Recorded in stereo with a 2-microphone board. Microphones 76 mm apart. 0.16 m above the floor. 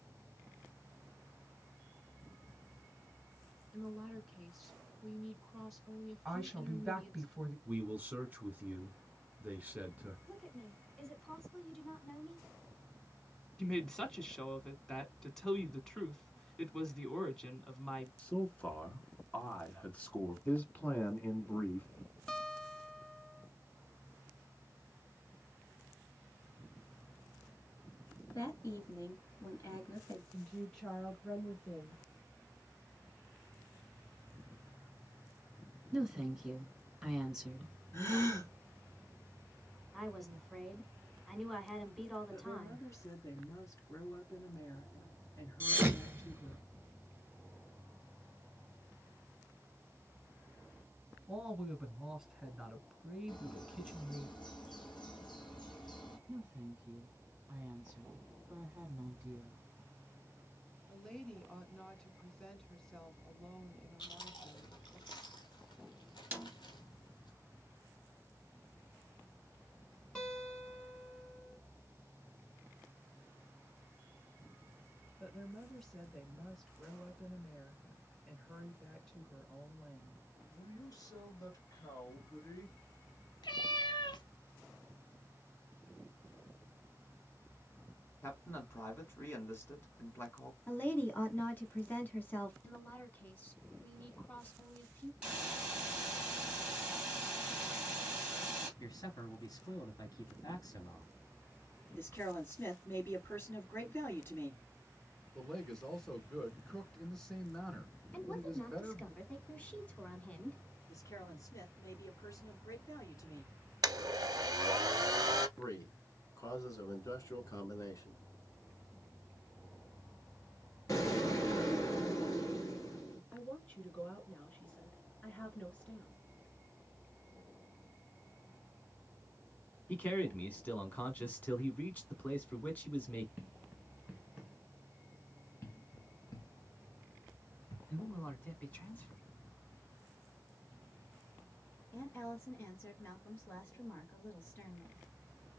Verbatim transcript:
In the latter case, we need cross only a few I shall be back before the... We will search with you, they said to... Look at me. Is it possible you do not know me? He made such a show of it that, to tell you the truth, it was the origin of my... So far, I had scored his plan in brief. That evening, when Agnes had... You, child, run within. No, thank you, I answered. I wasn't afraid. I knew I had him beat all the but time. Their mother said they must grow up in America, and hurry back to her. All would have been lost had not a brave little kitchen maid. No, thank you, I answered, for I had an idea. A lady ought not to present herself alone in a library. But their mother said they must grow up in America and hurry back to her own land. Will you sell that cow, Hoodie? Captain and Private re-enlisted in Black Hawk. A lady ought not to present herself. In the latter case, we need cross only a few... Your supper will be spoiled if I keep it back so long. This Carolyn Smith may be a person of great value to me. The leg is also good, cooked in the same manner. And one did not better... discover that your sheets were unhinged. This Carolyn Smith may be a person of great value to me. Three. Causes of industrial combination. I want you to go out now, she said. I have no stamp. He carried me, still unconscious, till he reached the place for which he was making. And when will our debt be transferred? Aunt Allison answered Malcolm's last remark a little sternly.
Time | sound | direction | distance
3.7 | a woman speaking | 5° right (ahead or behind) | 1.8 m
6.2 | a woman speaking | 5° right (ahead or behind) | 1.3 m
7.7 | a man speaking | 25° right (ahead or behind) | 1.2 m
10.3 | a woman speaking | 5° left (ahead or behind) | 1.0 m
13.6 | a woman speaking | 5° left (ahead or behind) | 1.0 m
18.2 | a man speaking | 15° left (ahead or behind) | 1.5 m
20.4 | a man speaking | 25° left (ahead or behind) | 1.1 m
22.3 | a guitar | 10° left (ahead or behind) | 0.6 m
28.4 | a woman speaking | 45° left (ahead or behind) | 2.5 m
30.3 | a woman speaking | 10° left (ahead or behind) | 1.6 m
35.9 | a woman speaking | 10° right (ahead or behind) | 1.6 m
37.9 | a gasp | 30° left (ahead or behind) | 3 m
39.9 | a woman speaking | centre (ahead or behind) | 1.0 m
42.3 | a woman speaking | 40° left (ahead or behind) | 1.7 m
45.6 | a thud | 30° right (ahead or behind) | 0.7 m
51.3 | a man speaking | 10° right (ahead or behind) | 1.2 m
53.3 | a bird | 85° left | 1.8 m
56.3 | a woman speaking | 25° right (ahead or behind) | 1.1 m
60.9 | a woman speaking | 5° left (ahead or behind) | 1.2 m
64.0 | chewing | 80° left | 1.2 m
66.3 | a snare drum | 20° right (ahead or behind) | 1.8 m
70.2 | a guitar | 10° left (ahead or behind) | 1.7 m
75.2 | a woman speaking | 5° left (ahead or behind) | 1.9 m
80.3 | a man speaking | 55° left (ahead or behind) | 2.5 m
83.4 | a cat meowing | 75° left (ahead or behind) | 0.6 m
88.2 | a man speaking | 30° left (ahead or behind) | 1.8 m
90.7 | a woman speaking | 25° left (ahead or behind) | 1.3 m
92.6 | a woman speaking | 20° left (ahead or behind) | 1.2 m
95.2 | a hiss | 15° right (ahead or behind) | 2.0 m
98.8 | a man speaking | 55° left (ahead or behind) | 2.5 m
102.0 | a man speaking | 30° left (ahead or behind) | 3 m
105.3 | a man speaking | 5° left (ahead or behind) | 1.6 m
108.1 | a woman speaking | 15° left (ahead or behind) | 1.1 m
110.9 | a man speaking | 45° left (ahead or behind) | 2.5 m
113.8 | a blender | 60° right (ahead or behind) | 0.5 m
115.6 | a man speaking | 45° left (ahead or behind) | 1.8 m
120.9 | an explosion | 45° left (ahead or behind) | 1.7 m
123.3 | a woman speaking | 20° left (ahead or behind) | 1.7 m
129.9 | a man speaking | 20° left (ahead or behind) | 1.0 m
133.4 | footsteps | 25° right (ahead or behind) | 1.4 m
137.9 | a man speaking | 20° left (ahead or behind) | 1.3 m
141.9 | a woman speaking | 25° left (ahead or behind) | 2.5 m